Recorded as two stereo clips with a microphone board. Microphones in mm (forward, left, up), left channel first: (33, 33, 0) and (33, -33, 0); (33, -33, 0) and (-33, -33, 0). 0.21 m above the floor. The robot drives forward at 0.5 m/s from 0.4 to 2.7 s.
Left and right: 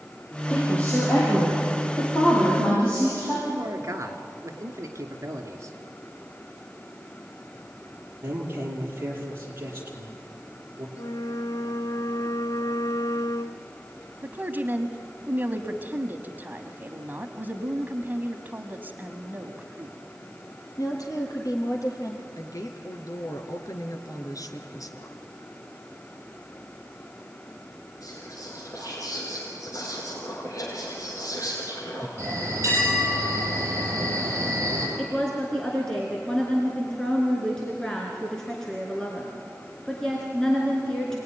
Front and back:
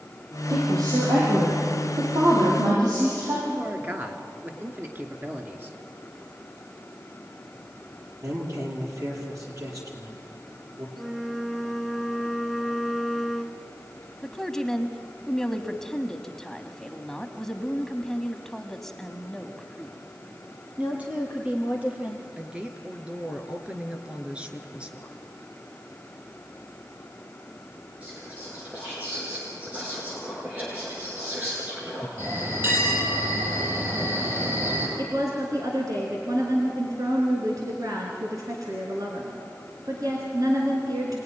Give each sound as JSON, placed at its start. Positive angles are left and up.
{"t": 0.5, "sound": "a woman speaking", "azimuth_deg": 160, "distance_m": 8.0}
{"t": 3.5, "sound": "a man speaking", "azimuth_deg": -125, "distance_m": 2.5}
{"t": 8.2, "sound": "a man speaking", "azimuth_deg": -140, "distance_m": 6.0}
{"t": 11.0, "sound": "a flute", "azimuth_deg": 90, "distance_m": 0.8}
{"t": 14.2, "sound": "a woman speaking", "azimuth_deg": -80, "distance_m": 1.5}
{"t": 20.8, "sound": "a woman speaking", "azimuth_deg": 110, "distance_m": 5.0}
{"t": 22.4, "sound": "a woman speaking", "azimuth_deg": 105, "distance_m": 2.5}
{"t": 28.0, "sound": "whispering", "azimuth_deg": 115, "distance_m": 3.5}
{"t": 32.2, "sound": "a bell", "azimuth_deg": -130, "distance_m": 6.5}
{"t": 35.0, "sound": "a woman speaking", "azimuth_deg": 170, "distance_m": 3.0}